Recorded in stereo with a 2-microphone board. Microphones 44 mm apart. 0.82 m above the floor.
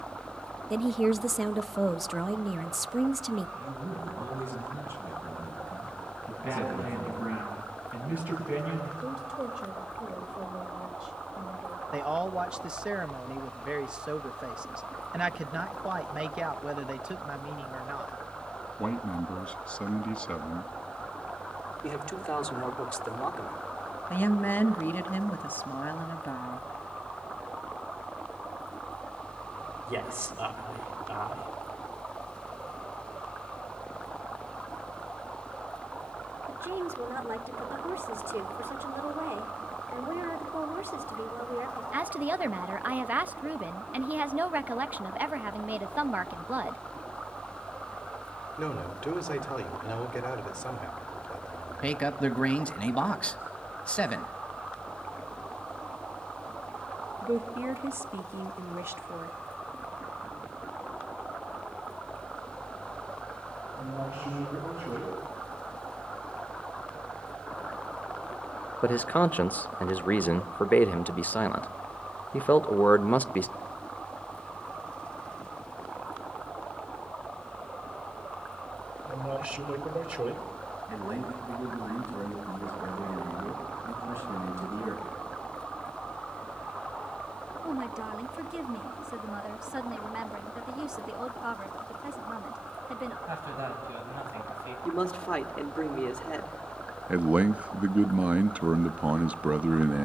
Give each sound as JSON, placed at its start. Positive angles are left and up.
{"t": 0.7, "sound": "a woman speaking", "side_deg": 0, "distance_m": 0.7}
{"t": 3.6, "sound": "a man speaking", "side_deg": -70, "distance_m": 9.0}
{"t": 6.3, "sound": "a man speaking", "side_deg": -35, "distance_m": 9.0}
{"t": 9.0, "sound": "a woman speaking", "side_deg": -25, "distance_m": 2.0}
{"t": 11.9, "sound": "a man speaking", "side_deg": -20, "distance_m": 0.5}
{"t": 18.8, "sound": "a man speaking", "side_deg": 15, "distance_m": 1.1}
{"t": 21.8, "sound": "a man speaking", "side_deg": 20, "distance_m": 1.9}
{"t": 24.1, "sound": "a woman speaking", "side_deg": 45, "distance_m": 1.3}
{"t": 29.9, "sound": "a man speaking", "side_deg": -55, "distance_m": 3.5}
{"t": 36.5, "sound": "a woman speaking", "side_deg": -65, "distance_m": 2.0}
{"t": 41.9, "sound": "a woman speaking", "side_deg": -40, "distance_m": 0.6}
{"t": 48.6, "sound": "a man speaking", "side_deg": 20, "distance_m": 2.0}
{"t": 51.8, "sound": "a man speaking", "side_deg": 25, "distance_m": 0.9}
{"t": 57.2, "sound": "a woman speaking", "side_deg": -65, "distance_m": 1.2}
{"t": 63.7, "sound": "a man speaking", "side_deg": -65, "distance_m": 7.5}
{"t": 68.8, "sound": "a man speaking", "side_deg": 40, "distance_m": 0.7}
{"t": 79.1, "sound": "a man speaking", "side_deg": -30, "distance_m": 2.5}
{"t": 80.9, "sound": "a man speaking", "side_deg": -75, "distance_m": 8.0}
{"t": 87.6, "sound": "a woman speaking", "side_deg": -15, "distance_m": 1.3}
{"t": 93.3, "sound": "a man speaking", "side_deg": -70, "distance_m": 6.0}
{"t": 94.8, "sound": "a man speaking", "side_deg": 25, "distance_m": 1.7}
{"t": 97.1, "sound": "a man speaking", "side_deg": -30, "distance_m": 0.6}